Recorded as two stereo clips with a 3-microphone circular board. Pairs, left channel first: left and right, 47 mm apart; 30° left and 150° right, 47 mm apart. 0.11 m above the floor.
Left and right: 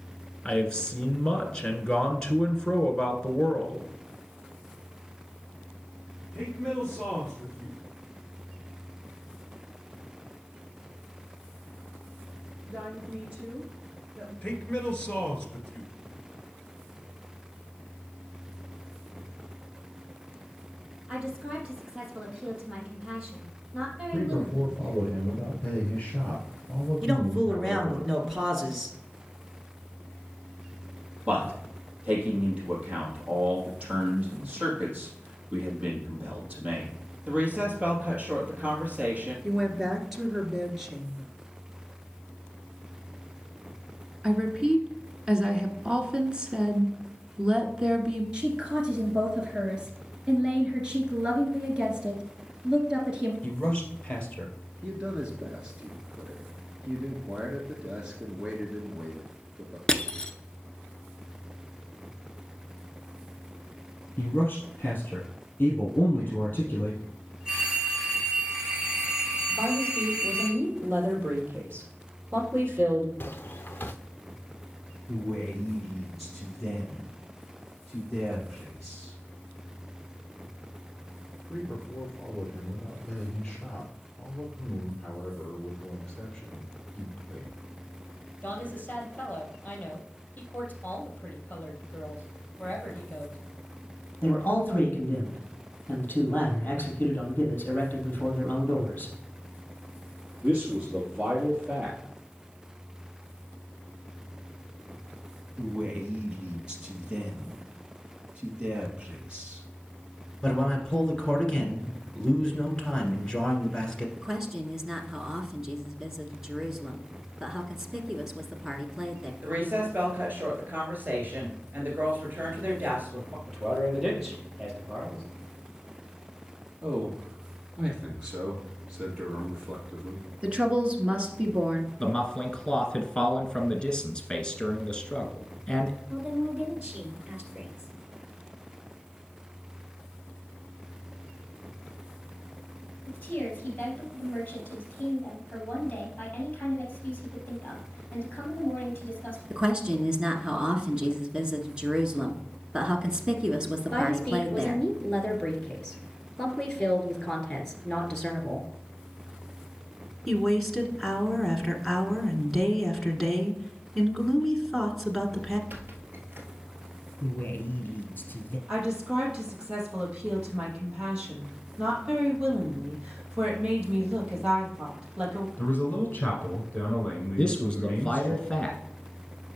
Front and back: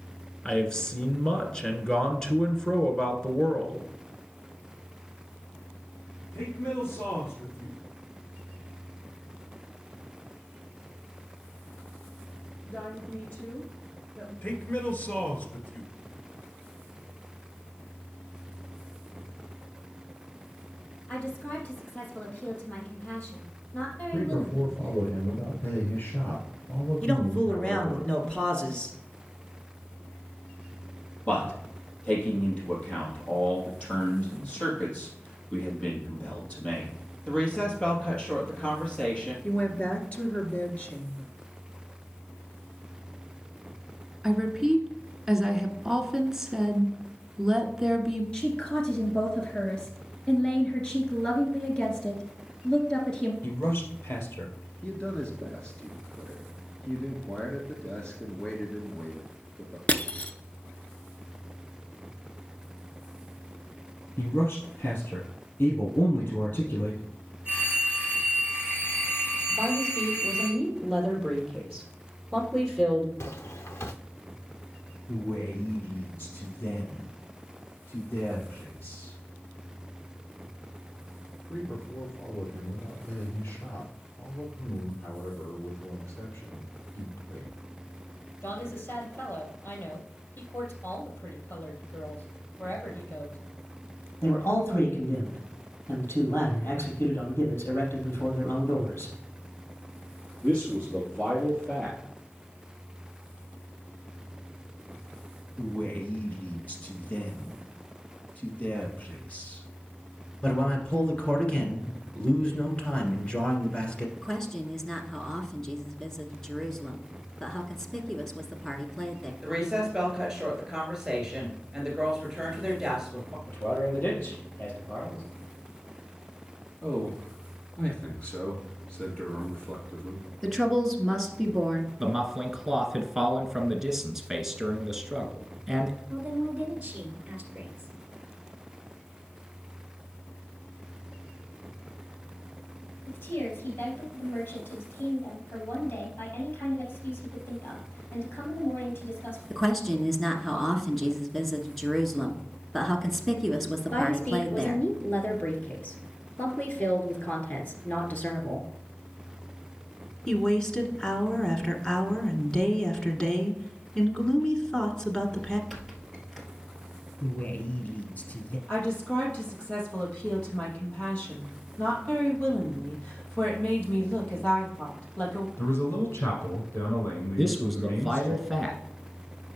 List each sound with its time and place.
0.5 s a man speaking: 60° left, 1.2 m
6.3 s a man speaking: 10° left, 2.5 m
12.6 s a woman speaking: 20° right, 4 m
14.4 s a man speaking: 35° left, 1.8 m
21.1 s a woman speaking: 20° right, 3 m
24.1 s a man speaking: 40° left, 2 m
27.0 s a man speaking: 5° right, 1.7 m
31.3 s a man speaking: 30° right, 3.5 m
37.3 s a woman speaking: 35° right, 2 m
39.4 s a woman speaking: 5° right, 1.6 m
44.2 s a woman speaking: 90° right, 1.1 m
48.3 s a woman speaking: 30° right, 1.5 m
53.4 s a man speaking: 30° left, 2.5 m
54.8 s a man speaking: 30° right, 1.4 m
59.9 s crushing: 35° left, 0.5 m
64.2 s a man speaking: 55° left, 2.5 m
67.5 s a phone ringing: 15° right, 4.5 m
69.5 s a woman speaking: 50° right, 3 m
73.2 s footsteps: 45° left, 0.9 m
75.1 s a man speaking: 5° left, 3.5 m
81.5 s a man speaking: 20° left, 3 m
88.4 s a woman speaking: 40° left, 2.5 m
94.2 s a man speaking: 40° left, 3.5 m
100.4 s a man speaking: 35° right, 2.5 m
105.6 s a man speaking: 20° right, 2.5 m
110.4 s a man speaking: 30° left, 1.8 m
114.2 s a woman speaking: 25° right, 1.2 m
119.4 s a woman speaking: 75° right, 1.9 m
123.5 s a man speaking: 5° right, 4 m
126.8 s a man speaking: 25° right, 2 m
130.4 s a woman speaking: 55° right, 1.4 m
132.0 s a man speaking: 135° left, 1.1 m
136.1 s a woman speaking: 105° right, 1.5 m
143.1 s a woman speaking: 45° left, 3 m
149.5 s a woman speaking: 50° right, 1.2 m
153.8 s a woman speaking: 20° left, 1.9 m
160.3 s a woman speaking: straight ahead, 1.2 m
165.7 s a squeak: 60° right, 1.4 m
167.2 s a man speaking: 65° left, 1.7 m
168.7 s a woman speaking: 25° right, 3 m
175.6 s a man speaking: 45° left, 4 m
177.4 s a man speaking: 120° left, 1.3 m